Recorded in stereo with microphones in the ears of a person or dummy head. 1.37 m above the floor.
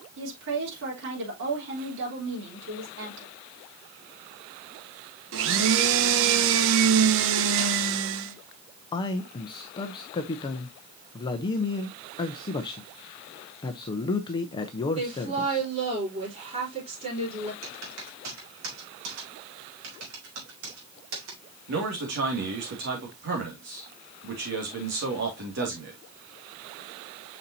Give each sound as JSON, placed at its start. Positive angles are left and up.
{"t": 0.2, "sound": "a woman speaking", "side_deg": -65, "distance_m": 3.5}
{"t": 5.3, "sound": "a blender", "side_deg": -70, "distance_m": 1.1}
{"t": 8.9, "sound": "a man speaking", "side_deg": 25, "distance_m": 0.8}
{"t": 14.9, "sound": "a woman speaking", "side_deg": -35, "distance_m": 4.0}
{"t": 17.6, "sound": "typing on a keyboard", "side_deg": -75, "distance_m": 3.0}
{"t": 21.7, "sound": "a man speaking", "side_deg": -60, "distance_m": 2.0}